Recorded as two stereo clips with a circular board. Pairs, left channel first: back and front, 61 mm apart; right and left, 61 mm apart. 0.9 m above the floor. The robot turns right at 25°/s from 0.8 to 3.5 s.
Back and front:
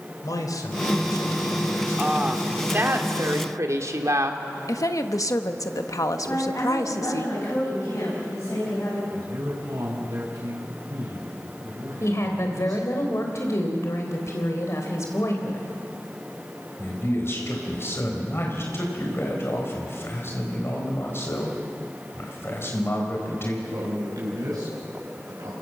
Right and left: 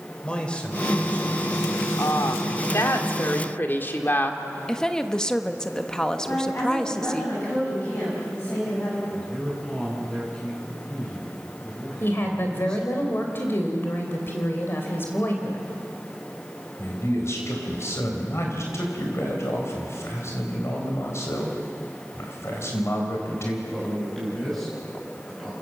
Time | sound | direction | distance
0.2 | a man speaking | 160° right | 3 m
2.0 | a woman speaking | 75° right | 2 m
4.7 | a woman speaking | 165° right | 1.2 m
6.3 | a woman speaking | 140° right | 6 m
9.1 | a man speaking | 20° right | 7 m
12.0 | a woman speaking | 140° right | 3 m
16.8 | a man speaking | 130° right | 4 m
23.7 | a man speaking | 10° right | 5 m